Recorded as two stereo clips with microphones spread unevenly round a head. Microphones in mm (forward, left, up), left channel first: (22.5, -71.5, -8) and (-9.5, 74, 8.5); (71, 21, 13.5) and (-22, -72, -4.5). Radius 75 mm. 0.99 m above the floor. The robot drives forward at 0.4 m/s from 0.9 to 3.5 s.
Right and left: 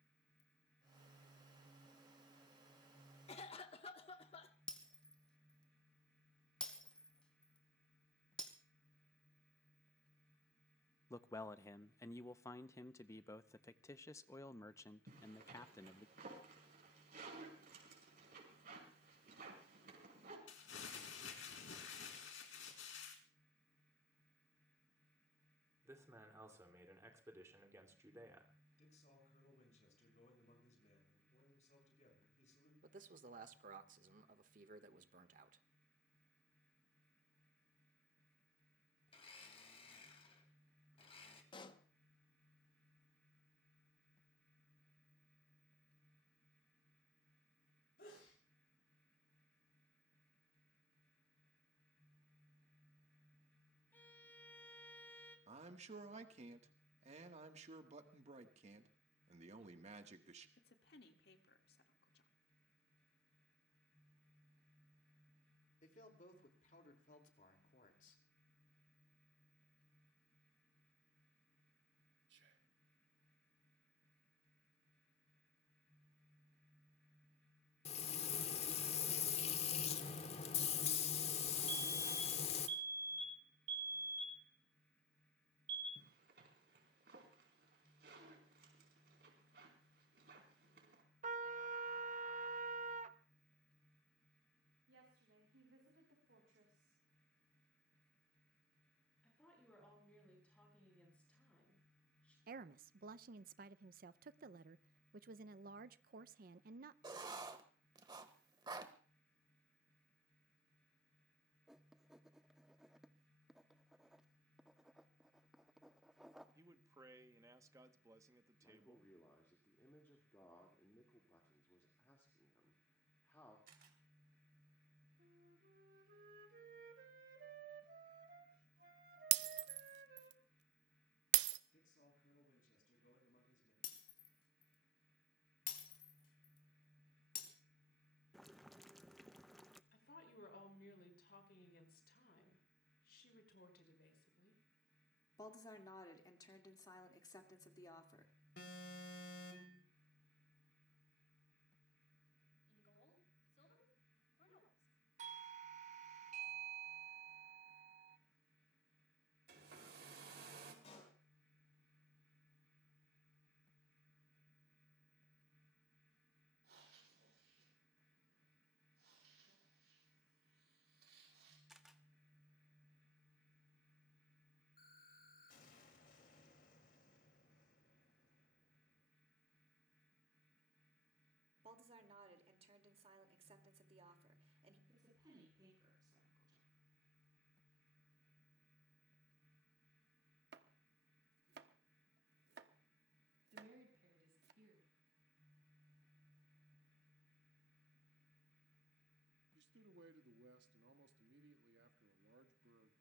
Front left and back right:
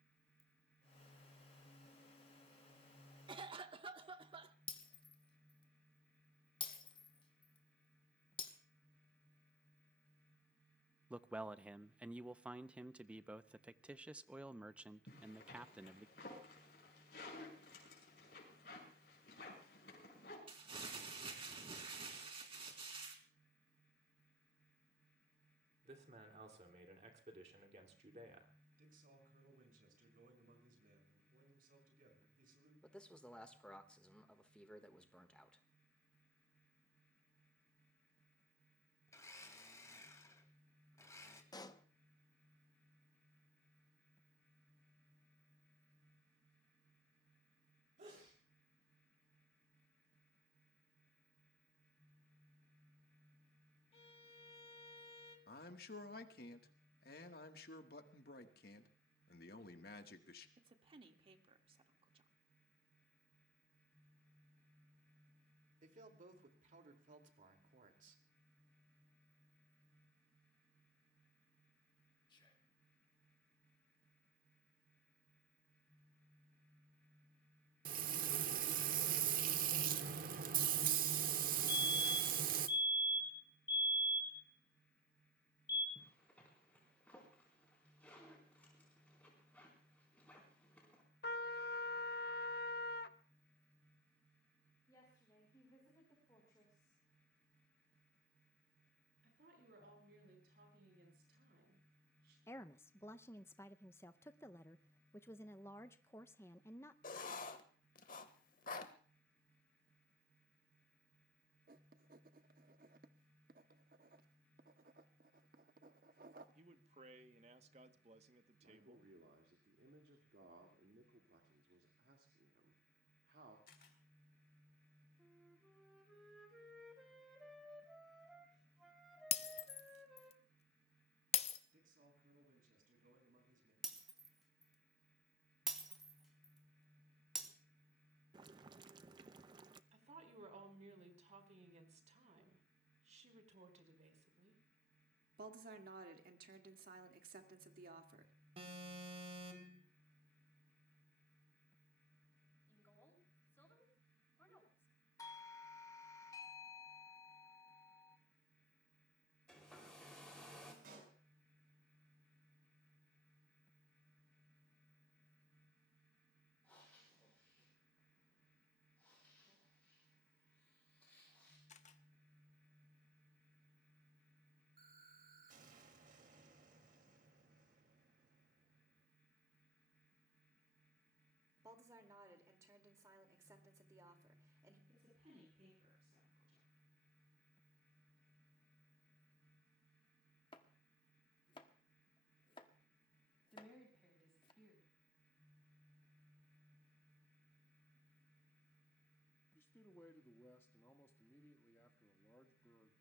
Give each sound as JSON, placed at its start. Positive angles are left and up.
{"t": 0.4, "sound": "a ringtone", "azimuth_deg": -50, "distance_m": 5.0}
{"t": 3.3, "sound": "a cough", "azimuth_deg": -105, "distance_m": 1.1}
{"t": 4.7, "sound": "breaking glass", "azimuth_deg": 10, "distance_m": 1.8}
{"t": 11.1, "sound": "a man speaking", "azimuth_deg": -90, "distance_m": 0.6}
{"t": 15.1, "sound": "a zipper", "azimuth_deg": 70, "distance_m": 6.0}
{"t": 20.5, "sound": "crumpling", "azimuth_deg": -85, "distance_m": 3.5}
{"t": 25.9, "sound": "a man speaking", "azimuth_deg": 175, "distance_m": 2.5}
{"t": 28.8, "sound": "a man speaking", "azimuth_deg": -125, "distance_m": 6.0}
{"t": 32.8, "sound": "a man speaking", "azimuth_deg": 135, "distance_m": 1.4}
{"t": 39.1, "sound": "a blender", "azimuth_deg": -20, "distance_m": 2.5}
{"t": 41.5, "sound": "a pop", "azimuth_deg": -20, "distance_m": 0.9}
{"t": 48.0, "sound": "a sneeze", "azimuth_deg": -110, "distance_m": 6.5}
{"t": 53.9, "sound": "a violin", "azimuth_deg": 0, "distance_m": 1.7}
{"t": 55.5, "sound": "a man speaking", "azimuth_deg": 55, "distance_m": 1.4}
{"t": 60.6, "sound": "a woman speaking", "azimuth_deg": -90, "distance_m": 1.9}
{"t": 65.8, "sound": "a man speaking", "azimuth_deg": -115, "distance_m": 2.5}
{"t": 72.3, "sound": "whispering", "azimuth_deg": 110, "distance_m": 2.0}
{"t": 77.8, "sound": "frying", "azimuth_deg": -130, "distance_m": 1.0}
{"t": 81.7, "sound": "a fire alarm", "azimuth_deg": 110, "distance_m": 6.5}
{"t": 86.0, "sound": "a zipper", "azimuth_deg": 125, "distance_m": 4.5}
{"t": 91.2, "sound": "a trumpet", "azimuth_deg": 60, "distance_m": 0.7}
{"t": 94.9, "sound": "a woman speaking", "azimuth_deg": 115, "distance_m": 4.0}
{"t": 99.2, "sound": "a woman speaking", "azimuth_deg": -160, "distance_m": 9.5}
{"t": 102.5, "sound": "a woman speaking", "azimuth_deg": 120, "distance_m": 0.5}
{"t": 107.0, "sound": "writing", "azimuth_deg": 45, "distance_m": 1.5}
{"t": 111.7, "sound": "writing", "azimuth_deg": -170, "distance_m": 0.8}
{"t": 116.5, "sound": "a man speaking", "azimuth_deg": 175, "distance_m": 1.0}
{"t": 118.6, "sound": "a man speaking", "azimuth_deg": -155, "distance_m": 2.0}
{"t": 123.7, "sound": "a camera shutter", "azimuth_deg": 75, "distance_m": 3.0}
{"t": 125.2, "sound": "a flute", "azimuth_deg": 140, "distance_m": 2.5}
{"t": 129.3, "sound": "breaking glass", "azimuth_deg": 95, "distance_m": 0.6}
{"t": 131.7, "sound": "a man speaking", "azimuth_deg": -115, "distance_m": 8.0}
{"t": 133.8, "sound": "breaking glass", "azimuth_deg": -45, "distance_m": 3.0}
{"t": 138.3, "sound": "boiling", "azimuth_deg": -160, "distance_m": 0.6}
{"t": 139.9, "sound": "a woman speaking", "azimuth_deg": -105, "distance_m": 4.5}
{"t": 145.4, "sound": "a woman speaking", "azimuth_deg": -145, "distance_m": 2.0}
{"t": 148.6, "sound": "an alarm", "azimuth_deg": -95, "distance_m": 3.5}
{"t": 152.7, "sound": "a woman speaking", "azimuth_deg": -30, "distance_m": 9.5}
{"t": 155.2, "sound": "a doorbell", "azimuth_deg": 110, "distance_m": 0.8}
{"t": 159.5, "sound": "a hair dryer", "azimuth_deg": 130, "distance_m": 3.0}
{"t": 160.8, "sound": "a pop", "azimuth_deg": -130, "distance_m": 6.0}
{"t": 166.6, "sound": "breathing", "azimuth_deg": 125, "distance_m": 7.0}
{"t": 171.7, "sound": "a camera shutter", "azimuth_deg": 10, "distance_m": 1.3}
{"t": 174.8, "sound": "an explosion", "azimuth_deg": -115, "distance_m": 2.5}
{"t": 181.6, "sound": "a woman speaking", "azimuth_deg": 155, "distance_m": 2.5}
{"t": 184.9, "sound": "a woman speaking", "azimuth_deg": 170, "distance_m": 10.0}
{"t": 190.5, "sound": "chopping", "azimuth_deg": 105, "distance_m": 0.9}
{"t": 193.5, "sound": "a woman speaking", "azimuth_deg": 135, "distance_m": 6.0}
{"t": 199.6, "sound": "a man speaking", "azimuth_deg": 125, "distance_m": 1.6}